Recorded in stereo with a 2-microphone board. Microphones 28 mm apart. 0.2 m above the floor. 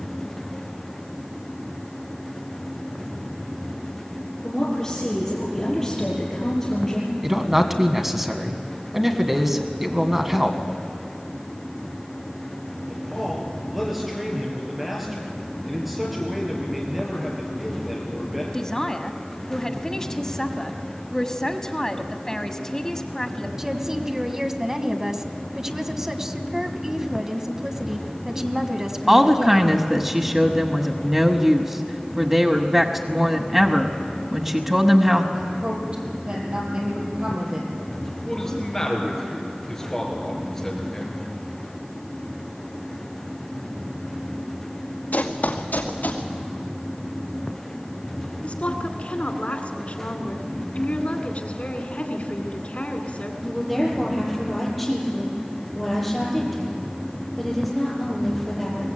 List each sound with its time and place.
4.4 s a woman speaking: 15° left (ahead or behind), 4.5 m
7.2 s a man speaking: 10° right (ahead or behind), 1.7 m
12.9 s a man speaking: 5° right (ahead or behind), 4 m
18.5 s a man speaking: 20° left (ahead or behind), 1.3 m
23.6 s a woman speaking: 20° right (ahead or behind), 1.3 m
29.1 s a woman speaking: 10° right (ahead or behind), 1.0 m
35.3 s a woman speaking: 40° right (ahead or behind), 5.5 m
38.2 s a man speaking: 15° left (ahead or behind), 4 m
45.1 s running footsteps: 75° left (ahead or behind), 2 m
48.4 s a woman speaking: 50° left (ahead or behind), 2.5 m
53.4 s a woman speaking: centre (ahead or behind), 6 m